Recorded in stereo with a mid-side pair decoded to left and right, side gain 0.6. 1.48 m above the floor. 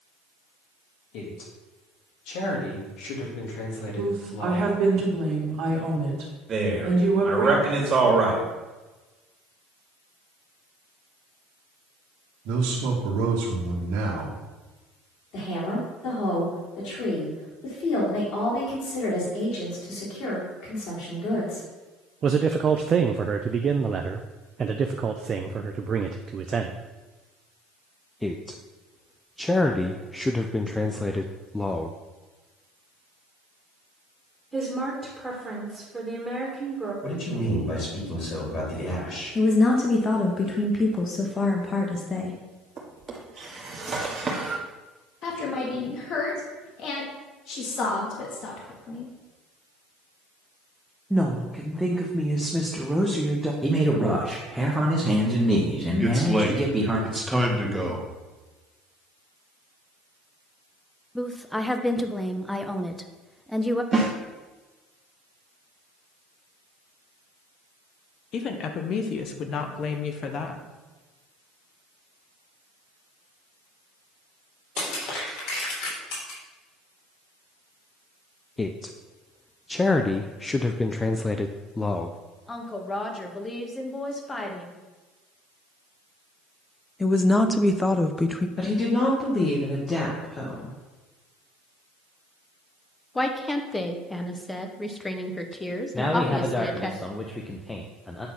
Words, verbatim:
eight. Charity should have been translated Oof, flow. I have been to blame. I own it. There. And you I reckon it's all right. No smoke arose from them now. The hammer, the hoe, the tree, the field may all be considered as agents to secure consumption goods. It was a difficult thing for her to begin the letter, and a difficult thing for her to bring it to its end. eight. Charity should have been translated low. His marked preference for the American brook. What did you mean by speaking so about the ash? It was not to be thought of between people so far apart as they. After my being hurt, and she sobbed but stopped quickly. No one can think of me as Mister Rosier. He made a rush, half on his hands and knees, and it's managed late. to get behind. It's time to go. Booth, I have been to blame. I own it. And you are... Even Epimetheus would not blame me for that. eight. Charity should have been translated low. Uncle Roger believes in boys fighting. It was not to be thought of between... But he did not believe in a damp poem. Why can't they, Anna said, restraining her tears. Now we have a darkness on which we can paint an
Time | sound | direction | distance
1.1 | a man speaking | 70° left | 3 m
4.0 | a woman speaking | 60° right | 2 m
6.5 | a man speaking | 35° right | 3 m
12.4 | a man speaking | 70° right | 2.0 m
15.3 | a woman speaking | 60° left | 4.5 m
22.2 | a man speaking | 35° right | 0.6 m
28.2 | a man speaking | 15° left | 0.6 m
34.5 | a woman speaking | 15° right | 2.5 m
37.0 | a man speaking | 45° left | 3.5 m
39.4 | a woman speaking | 30° left | 1.3 m
42.8 | a drawer | 35° right | 1.8 m
45.2 | a woman speaking | 50° left | 1.8 m
51.1 | a woman speaking | straight ahead | 1.2 m
53.6 | a man speaking | 10° right | 1.5 m
56.0 | a man speaking | 5° right | 1.9 m
61.1 | a woman speaking | 5° left | 0.9 m
63.9 | a snare drum | 15° right | 1.7 m
68.3 | a woman speaking | 50° left | 1.1 m
74.8 | crushing | 65° left | 3.5 m
78.6 | a man speaking | 20° left | 0.5 m
82.5 | a woman speaking | 20° left | 1.6 m
87.0 | a woman speaking | 15° left | 0.8 m
88.6 | a woman speaking | 35° left | 1.4 m
93.2 | a woman speaking | 15° left | 1.1 m
95.9 | a man speaking | 20° left | 0.9 m